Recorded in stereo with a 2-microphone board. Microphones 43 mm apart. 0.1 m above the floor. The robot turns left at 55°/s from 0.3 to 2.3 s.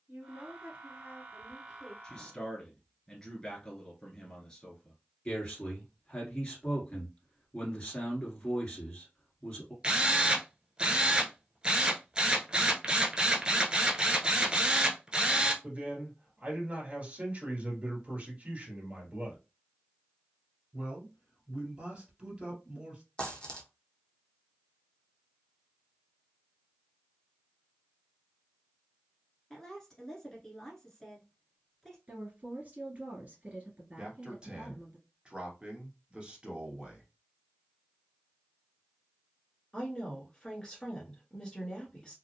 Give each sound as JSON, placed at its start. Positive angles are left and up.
{"t": 0.1, "sound": "a woman speaking", "azimuth_deg": -80, "distance_m": 1.2}
{"t": 2.0, "sound": "a man speaking", "side_deg": 20, "distance_m": 1.4}
{"t": 5.2, "sound": "a man speaking", "side_deg": 30, "distance_m": 1.4}
{"t": 9.8, "sound": "a drill", "side_deg": -20, "distance_m": 0.8}
{"t": 15.6, "sound": "a man speaking", "side_deg": -35, "distance_m": 1.7}
{"t": 20.7, "sound": "a man speaking", "side_deg": -25, "distance_m": 1.9}
{"t": 23.2, "sound": "a dropped coin", "side_deg": 25, "distance_m": 0.8}
{"t": 29.5, "sound": "a woman speaking", "side_deg": 15, "distance_m": 1.3}
{"t": 32.1, "sound": "a woman speaking", "side_deg": -40, "distance_m": 2.0}
{"t": 34.0, "sound": "a man speaking", "side_deg": -20, "distance_m": 1.2}
{"t": 39.7, "sound": "a woman speaking", "side_deg": 20, "distance_m": 1.4}